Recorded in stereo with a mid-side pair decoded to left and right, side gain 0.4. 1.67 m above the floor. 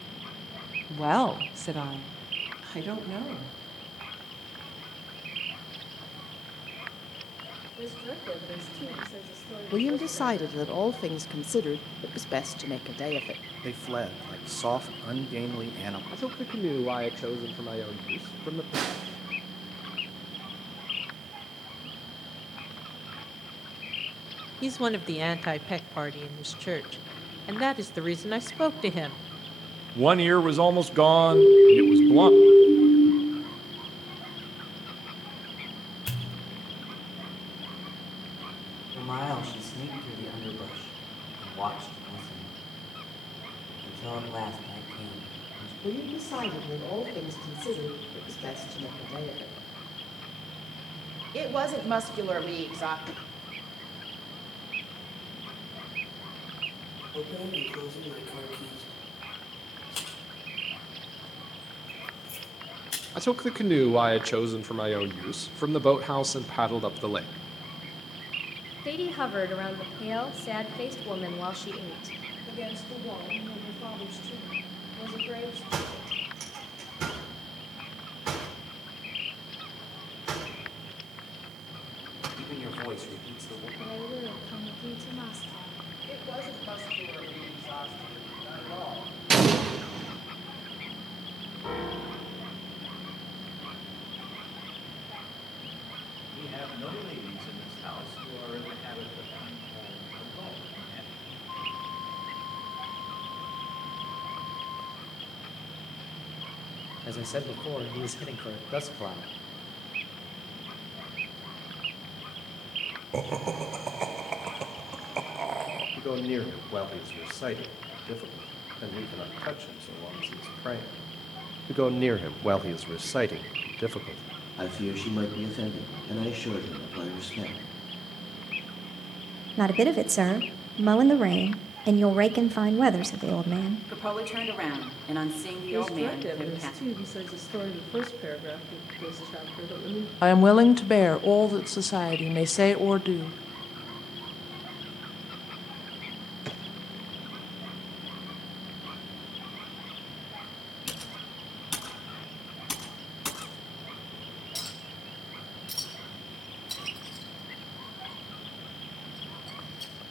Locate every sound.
0.9 s a woman speaking: 20° left, 0.8 m; by 3.5 s 65° right, 2.5 m
7.8 s a woman speaking: 20° right, 4.5 m
9.7 s a woman speaking: 50° left, 0.5 m
13.6 s a man speaking: 30° right, 1.0 m
16.1 s a man speaking: straight ahead, 0.7 m
18.7 s a snare drum: 65° right, 1.0 m
24.6 s a woman speaking: 5° right, 0.8 m
29.9 s a man speaking: 45° right, 0.7 m
31.3 s a siren: 15° left, 6 m
36.1 s a pop: 10° left, 2.0 m
38.9 s a man speaking: 55° left, 9.5 m
45.8 s a woman speaking: 65° left, 8.5 m
51.3 s a woman speaking: 60° right, 2 m
53.1 s a drawer: 45° left, 6.5 m
57.1 s keys jangling: 65° left, 8 m
63.1 s a man speaking: 10° right, 1.0 m
68.8 s a woman speaking: 40° left, 1.9 m
72.5 s a woman speaking: 45° left, 7 m
75.7 s a door slam: 65° right, 5 m
82.4 s a man speaking: 50° left, 7 m
83.8 s a woman speaking: 30° left, 7 m
86.0 s a woman speaking: 60° left, 9.5 m
89.3 s an explosion: 50° right, 1.9 m
91.6 s a piano: 65° left, 7.5 m
96.3 s a man speaking: 55° left, 7 m
101.5 s a flute: 50° left, 1.6 m
107.0 s a man speaking: 45° left, 1.9 m
113.1 s laughter: 45° right, 0.9 m
116.0 s a man speaking: 60° left, 2.5 m
121.7 s a man speaking: 10° right, 1.0 m
124.6 s a man speaking: 20° left, 3 m
129.6 s a woman speaking: 45° right, 1.1 m
133.9 s a woman speaking: 5° right, 4 m
135.7 s a woman speaking: 20° right, 2 m
140.2 s a woman speaking: 45° left, 0.7 m
146.4 s a drawer: 30° right, 4.5 m
150.9 s typing on a keyboard: 30° left, 8 m
154.6 s a clink: 10° left, 4.5 m